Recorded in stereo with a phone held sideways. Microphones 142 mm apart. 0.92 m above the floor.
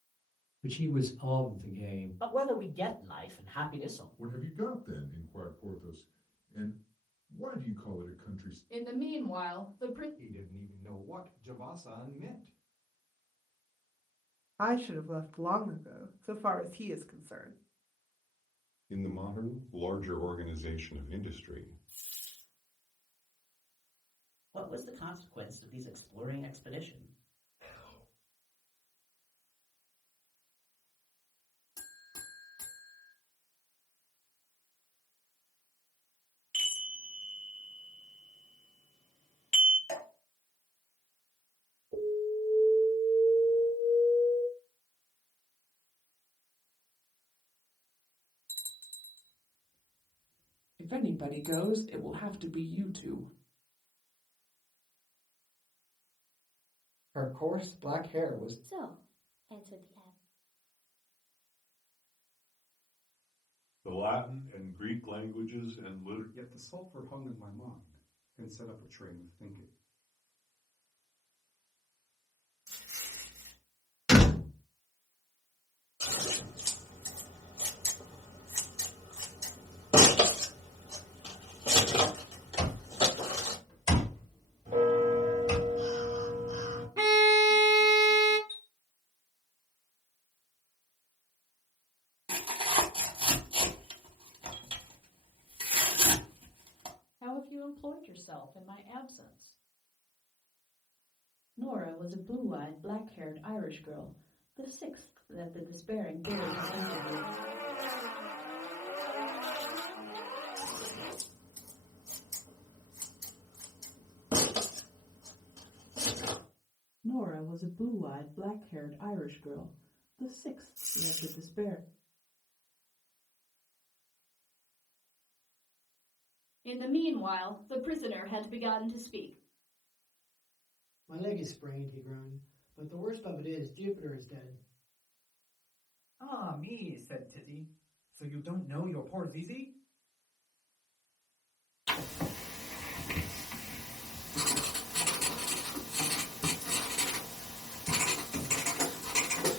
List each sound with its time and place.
0.6 s a man speaking: 70° left (ahead or behind), 1.0 m
2.2 s a man speaking: 25° left (ahead or behind), 1.4 m
4.2 s a man speaking: 35° left (ahead or behind), 1.6 m
8.7 s a woman speaking: 30° left (ahead or behind), 1.5 m
10.2 s a man speaking: 30° right (ahead or behind), 0.9 m
14.6 s a woman speaking: 15° right (ahead or behind), 0.5 m
18.9 s a man speaking: 55° left (ahead or behind), 0.6 m
21.9 s a dropped coin: 15° left (ahead or behind), 1.4 m
24.5 s a man speaking: 45° right (ahead or behind), 0.9 m
27.6 s whispering: 45° left (ahead or behind), 0.9 m
31.8 s a buzzer: 30° left (ahead or behind), 1.0 m
36.5 s a chime: 55° left (ahead or behind), 0.8 m
39.9 s dripping: 25° left (ahead or behind), 1.3 m
41.9 s an alarm: 50° right (ahead or behind), 0.8 m
48.5 s a bell: 15° right (ahead or behind), 0.5 m
50.8 s a woman speaking: 40° right (ahead or behind), 0.6 m
57.1 s a man speaking: 40° right (ahead or behind), 0.8 m
58.6 s a woman speaking: 35° right (ahead or behind), 0.5 m
63.9 s a man speaking: 55° left (ahead or behind), 0.9 m
66.3 s a man speaking: 20° left (ahead or behind), 0.9 m
72.7 s an explosion: 25° right (ahead or behind), 1.6 m
74.1 s a door slam: 5° right (ahead or behind), 0.8 m
76.0 s scissors: 40° left (ahead or behind), 1.3 m
82.6 s an alarm clock: 35° left (ahead or behind), 1.5 m
84.7 s a bell: 55° right (ahead or behind), 0.8 m
87.0 s a violin: 30° right (ahead or behind), 0.5 m
88.5 s a chime: 75° left (ahead or behind), 0.9 m
92.3 s tearing paper: 40° right (ahead or behind), 0.6 m
97.2 s a woman speaking: 35° left (ahead or behind), 0.9 m
101.6 s a woman speaking: 10° right (ahead or behind), 1.2 m
106.2 s a zipper: 25° left (ahead or behind), 1.6 m
110.6 s scissors: 30° right (ahead or behind), 1.3 m
117.0 s a woman speaking: 20° left (ahead or behind), 0.7 m
120.8 s a dropped coin: 25° right (ahead or behind), 0.9 m
126.7 s a woman speaking: 45° left (ahead or behind), 0.8 m
131.1 s a man speaking: 25° left (ahead or behind), 1.4 m
136.2 s a man speaking: 15° left (ahead or behind), 1.5 m
141.9 s writing: 5° left (ahead or behind), 1.1 m